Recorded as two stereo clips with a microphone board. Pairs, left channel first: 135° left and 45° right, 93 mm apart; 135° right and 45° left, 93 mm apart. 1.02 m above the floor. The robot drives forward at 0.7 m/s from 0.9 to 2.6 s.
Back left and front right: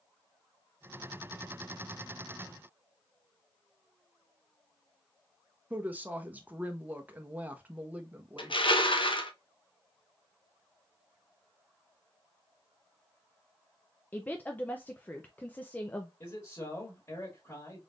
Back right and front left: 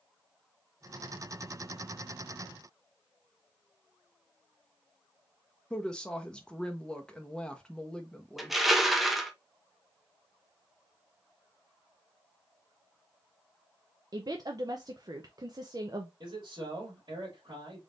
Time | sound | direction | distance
5.7 | a woman speaking | 75° right | 0.6 m
8.4 | crushing | 135° left | 0.7 m
14.1 | a woman speaking | 70° left | 0.5 m
16.2 | a man speaking | 85° left | 2.5 m